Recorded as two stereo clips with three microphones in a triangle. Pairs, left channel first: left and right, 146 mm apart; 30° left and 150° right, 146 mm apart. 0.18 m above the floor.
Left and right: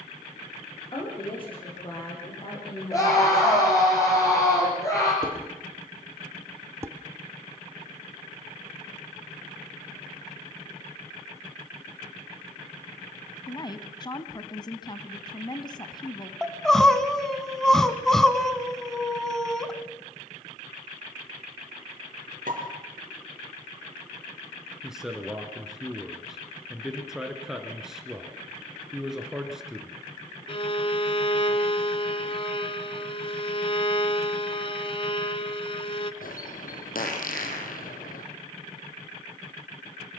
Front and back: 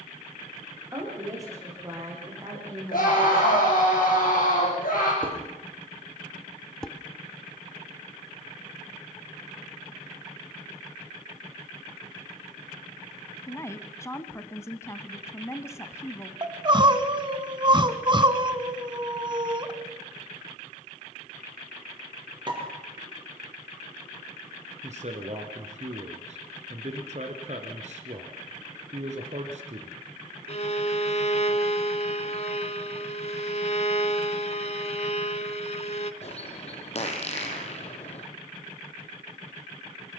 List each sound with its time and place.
0.9 s a woman speaking: 145° left, 9 m; by 3.7 s 135° left, 10.5 m
2.9 s a scream: 20° left, 5.5 m
5.2 s dishes clattering: 155° left, 6 m
6.8 s dishes clattering: 50° right, 0.7 m
13.5 s a woman speaking: 80° left, 1.1 m
16.4 s crying: 175° left, 1.1 m
22.5 s a pop: 95° right, 4 m
24.8 s a man speaking: 175° right, 2.5 m
30.5 s a violin: 50° left, 0.9 m
36.2 s a bird: 75° left, 3.5 m